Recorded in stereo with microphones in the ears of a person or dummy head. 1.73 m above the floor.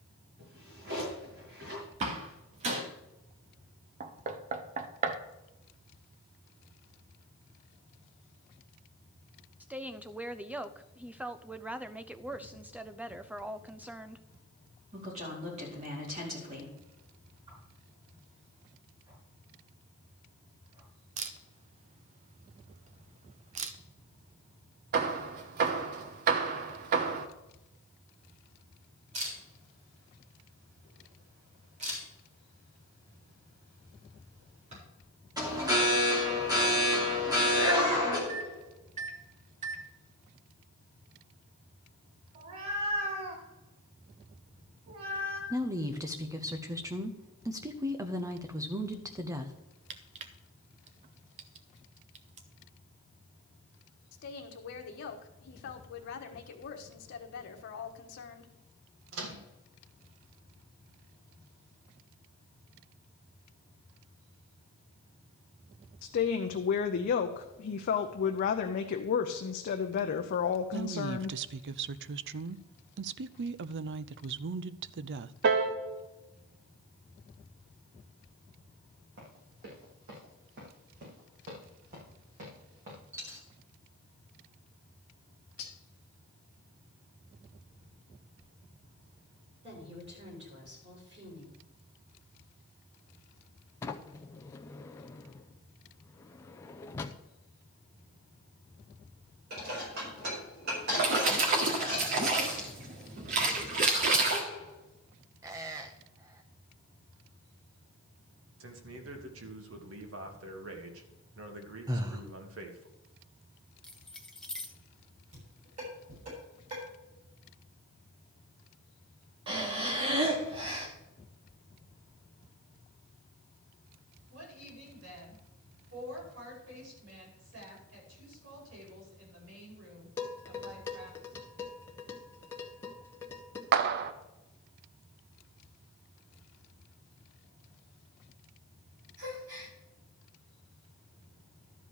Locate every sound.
0.4 s a drawer: 60° right (ahead or behind), 6.5 m
2.0 s a door slam: 40° right (ahead or behind), 1.6 m
4.0 s knocking: 45° right (ahead or behind), 0.8 m
9.6 s a woman speaking: 10° right (ahead or behind), 0.6 m
14.9 s a woman speaking: 40° right (ahead or behind), 4.5 m
17.5 s a whoosh: 35° right (ahead or behind), 5 m
21.2 s a camera shutter: 45° right (ahead or behind), 0.7 m
24.9 s hammering: 55° right (ahead or behind), 1.1 m
29.1 s a camera shutter: 45° right (ahead or behind), 4 m
35.4 s an alarm: 25° right (ahead or behind), 2.5 m
38.3 s a microwave: 45° right (ahead or behind), 1.4 m
42.4 s a cat meowing: 35° right (ahead or behind), 2 m
45.5 s a woman speaking: 20° right (ahead or behind), 0.8 m
49.9 s crushing: 40° right (ahead or behind), 0.8 m
54.1 s a woman speaking: 65° left (ahead or behind), 1.5 m
59.1 s a microwave: 85° right, 1.9 m
66.0 s a woman speaking: 55° left (ahead or behind), 0.7 m
70.7 s a woman speaking: 65° right (ahead or behind), 0.5 m
75.4 s a piano: 65° right (ahead or behind), 1.0 m
79.2 s running footsteps: 60° right (ahead or behind), 4.5 m; by 83.0 s 45° right (ahead or behind), 6 m
83.1 s a dropped coin: 15° right (ahead or behind), 1.1 m
85.6 s cutlery clinking: 45° left (ahead or behind), 1.5 m
89.6 s a woman speaking: 35° right (ahead or behind), 6 m
93.8 s a sliding door: 15° left (ahead or behind), 0.6 m
99.5 s dishes clattering: 60° right (ahead or behind), 5 m
101.0 s a splash: 45° right (ahead or behind), 1.6 m
105.4 s a squeak: 20° right (ahead or behind), 1.0 m
108.6 s a man speaking: 85° right, 1.9 m
111.9 s breathing: 25° right (ahead or behind), 1.0 m
113.8 s keys jangling: 5° left (ahead or behind), 0.8 m
115.3 s dishes clattering: 45° right (ahead or behind), 6.5 m
119.5 s breathing: 30° right (ahead or behind), 1.7 m
124.3 s a woman speaking: 75° right (ahead or behind), 5.5 m
130.2 s dishes clattering: 15° left (ahead or behind), 1.0 m
133.7 s a clap: 60° right (ahead or behind), 0.6 m
139.2 s a gasp: 50° right (ahead or behind), 6 m